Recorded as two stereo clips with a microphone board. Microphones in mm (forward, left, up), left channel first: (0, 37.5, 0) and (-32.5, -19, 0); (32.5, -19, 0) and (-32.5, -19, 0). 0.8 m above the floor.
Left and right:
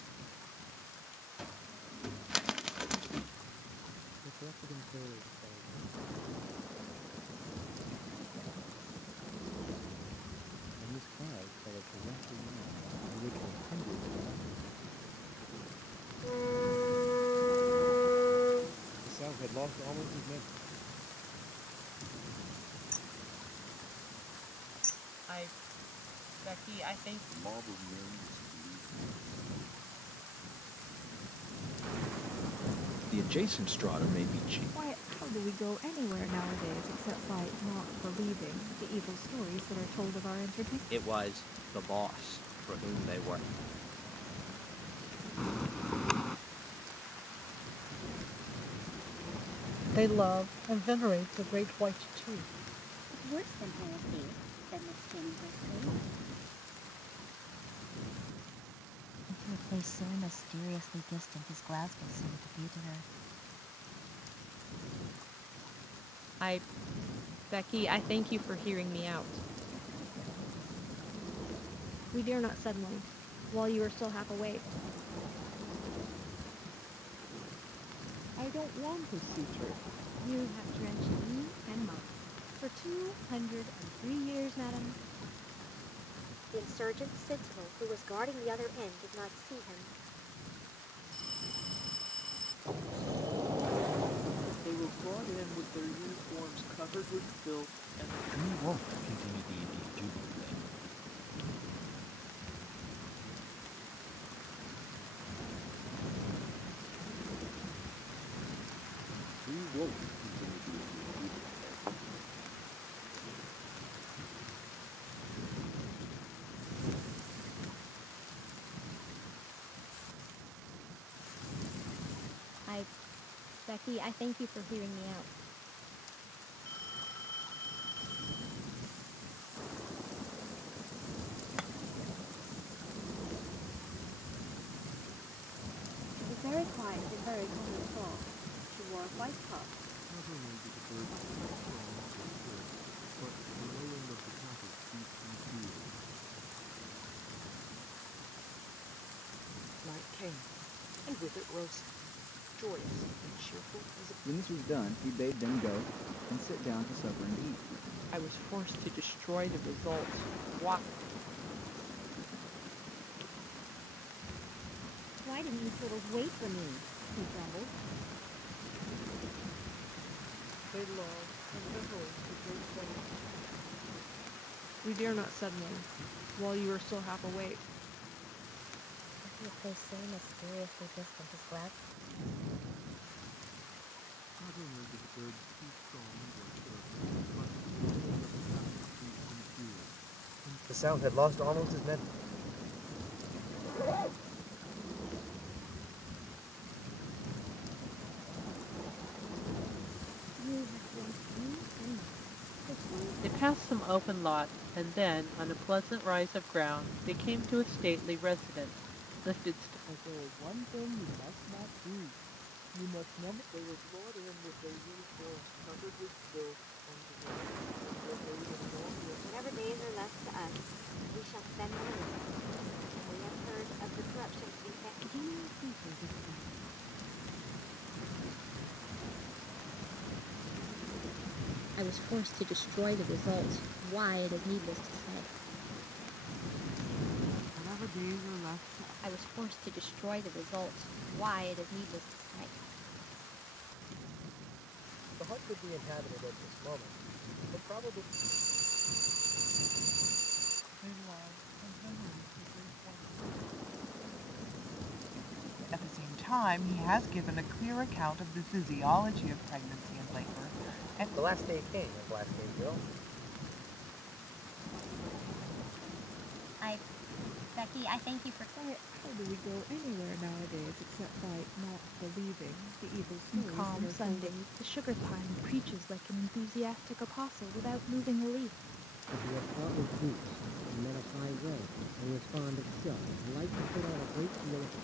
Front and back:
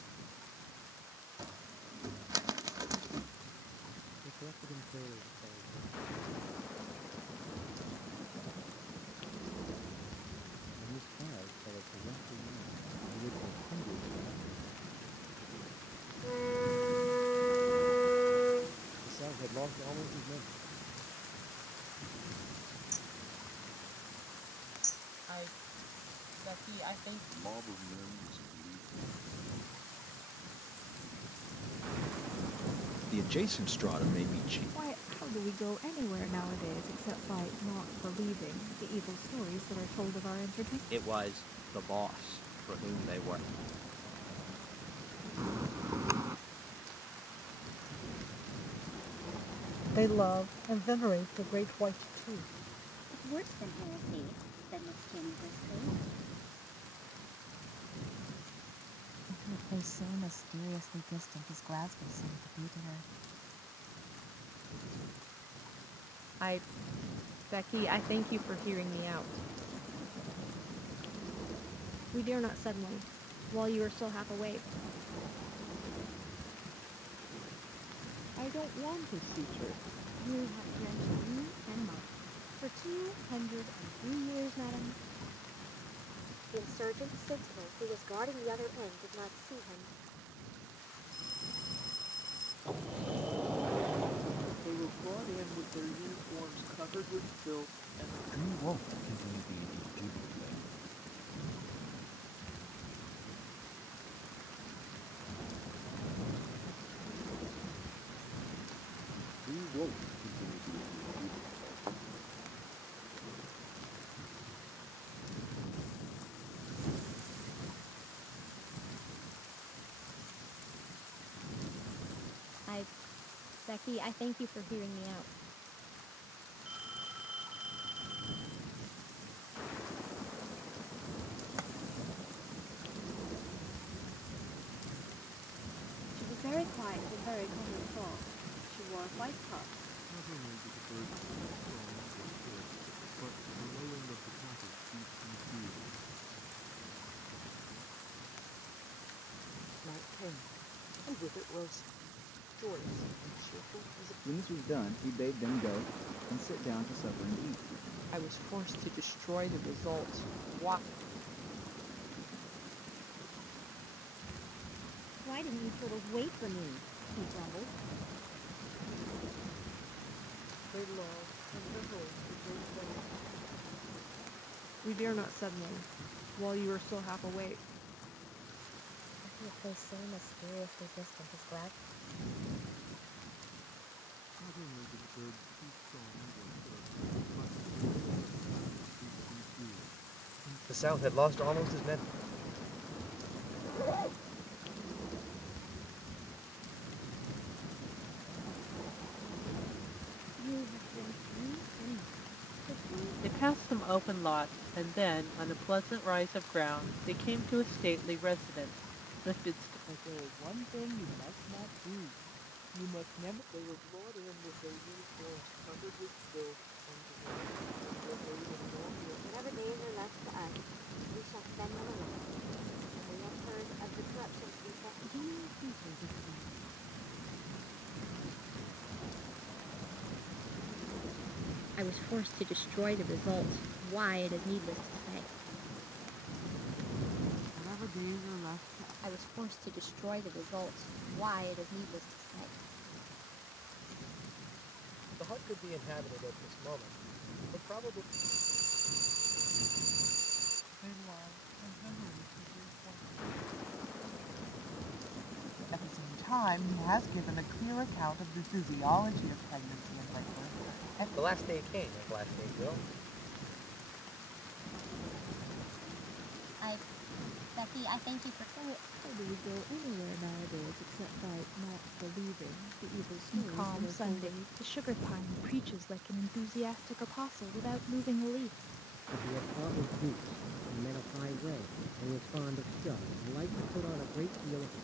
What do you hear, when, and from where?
1.4 s a cupboard door: 155° left
4.2 s a man speaking: 125° right
10.8 s a man speaking: 20° right
16.2 s a flute: 80° left
19.1 s a man speaking: 160° left
22.9 s hammering: 15° right
25.3 s a woman speaking: 170° left
27.3 s a man speaking: 110° right
33.1 s a man speaking: 80° right
34.8 s a woman speaking: 10° left
40.9 s a man speaking: 140° left
45.4 s a bell: 140° left
49.9 s a woman speaking: 45° right
53.1 s a woman speaking: 65° right
59.3 s a woman speaking: 140° left
66.4 s a woman speaking: 170° left
72.1 s a woman speaking: 115° left
78.4 s a woman speaking: 65° right
80.2 s a woman speaking: 155° left
86.5 s a woman speaking: 150° left
91.1 s a bell: 20° right
92.7 s a sliding door: 110° right
94.6 s a woman speaking: 125° left
98.3 s a man speaking: 45° right
109.4 s a man speaking: 140° right
111.9 s a thud: 170° right
122.7 s a woman speaking: 65° right
126.6 s a phone ringing: 105° left
131.6 s chopping: 160° left
136.2 s a woman speaking: 80° right
140.1 s a man speaking: 85° right
149.8 s a woman speaking: 20° right
154.2 s a man speaking: 20° left
158.1 s a woman speaking: 165° right
165.2 s a woman speaking: 65° right
170.6 s a woman speaking: 15° right
174.8 s a woman speaking: 10° right
179.2 s a woman speaking: 55° right
184.4 s a man speaking: straight ahead
190.7 s a man speaking: 85° right
193.5 s a zipper: 25° left
200.4 s a woman speaking: 65° right
203.2 s a woman speaking: 60° right
209.9 s a woman speaking: 105° right
213.5 s a woman speaking: 155° right
219.2 s a woman speaking: 145° left
225.0 s a woman speaking: 165° left
231.8 s a woman speaking: 115° right
237.6 s a woman speaking: 160° right
239.0 s a woman speaking: 170° left
245.2 s a man speaking: 95° right
248.1 s a bell: 30° left
250.7 s a woman speaking: 75° right
255.7 s a woman speaking: 25° right
261.2 s a man speaking: 75° right
266.6 s a woman speaking: 175° left
268.6 s a woman speaking: straight behind
273.3 s a woman speaking: 80° right
279.1 s a man speaking: 115° right